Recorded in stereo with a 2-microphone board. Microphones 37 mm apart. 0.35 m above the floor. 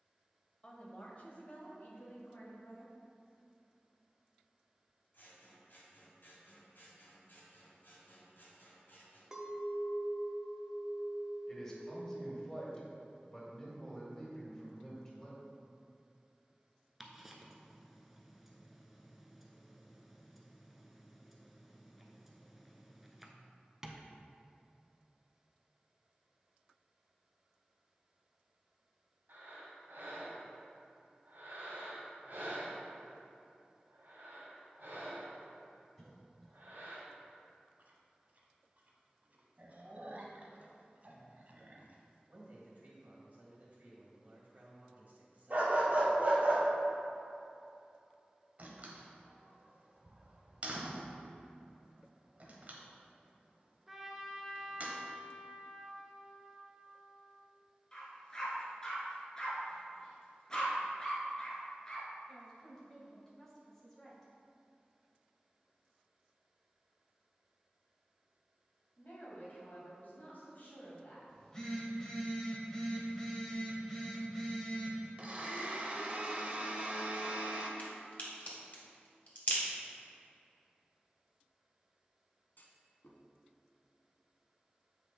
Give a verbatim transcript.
On the march, Isabella, eagerly inquired her brother. It is clumsy in flight, but nimble in leaping from limb to limb. One day, the tree frog was under the tree when the large brown walking stick decided to go for a walk. And come to think of it, Rusticus was right. Merriwig, however, was not so sure of that.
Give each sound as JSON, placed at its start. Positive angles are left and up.
{"t": 0.6, "sound": "a woman speaking", "side_deg": 30, "distance_m": 1.1}
{"t": 5.1, "sound": "scissors", "side_deg": 60, "distance_m": 1.7}
{"t": 9.3, "sound": "a clink", "side_deg": -15, "distance_m": 0.7}
{"t": 11.5, "sound": "a man speaking", "side_deg": 20, "distance_m": 1.8}
{"t": 17.0, "sound": "ticking", "side_deg": -5, "distance_m": 0.7}
{"t": 23.8, "sound": "tapping", "side_deg": -15, "distance_m": 0.8}
{"t": 29.3, "sound": "breathing", "side_deg": -60, "distance_m": 2.0}
{"t": 36.0, "sound": "a cough", "side_deg": 10, "distance_m": 1.4}
{"t": 37.8, "sound": "chewing", "side_deg": -45, "distance_m": 0.8}
{"t": 42.3, "sound": "a man speaking", "side_deg": -45, "distance_m": 2.0}
{"t": 45.5, "sound": "a dog barking", "side_deg": -45, "distance_m": 1.8}
{"t": 48.6, "sound": "a door slam", "side_deg": -45, "distance_m": 1.1}
{"t": 53.9, "sound": "a trumpet", "side_deg": -10, "distance_m": 0.8}
{"t": 57.9, "sound": "a dog barking", "side_deg": 15, "distance_m": 1.5}
{"t": 62.3, "sound": "a woman speaking", "side_deg": 10, "distance_m": 1.9}
{"t": 69.0, "sound": "a woman speaking", "side_deg": 55, "distance_m": 1.9}
{"t": 71.3, "sound": "a phone buzzing", "side_deg": 15, "distance_m": 1.6}
{"t": 75.2, "sound": "a blender", "side_deg": -35, "distance_m": 0.9}
{"t": 77.8, "sound": "a crack", "side_deg": 45, "distance_m": 1.8}
{"t": 82.6, "sound": "a clunk", "side_deg": 55, "distance_m": 1.0}